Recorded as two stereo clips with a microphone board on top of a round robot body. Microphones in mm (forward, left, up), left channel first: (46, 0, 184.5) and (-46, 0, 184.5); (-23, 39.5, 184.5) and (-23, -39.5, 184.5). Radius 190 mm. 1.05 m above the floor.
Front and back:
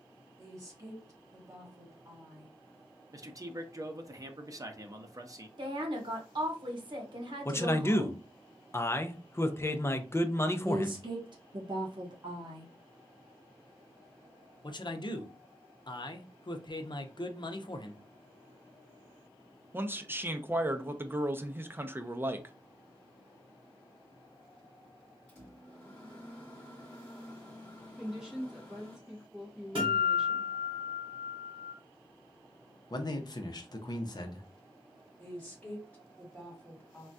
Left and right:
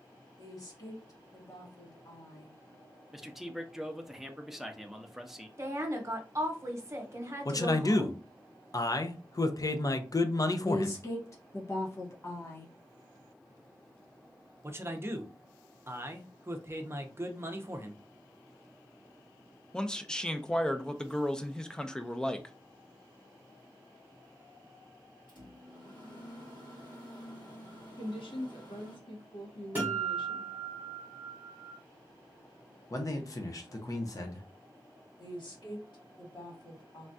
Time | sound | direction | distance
0.4 | a woman speaking | 125° left | 1.9 m
3.1 | a man speaking | 175° right | 0.7 m
5.6 | a woman speaking | 145° right | 0.9 m
7.5 | a man speaking | 60° left | 0.6 m
10.6 | a woman speaking | 145° left | 1.2 m
14.6 | a man speaking | 35° right | 0.6 m
19.7 | a man speaking | 160° left | 0.6 m
25.3 | a microwave | 80° left | 2 m
28.0 | a woman speaking | 95° left | 1.1 m
29.8 | a guitar | 150° right | 1.0 m
32.9 | a man speaking | 45° left | 0.6 m
35.2 | a woman speaking | 75° left | 2 m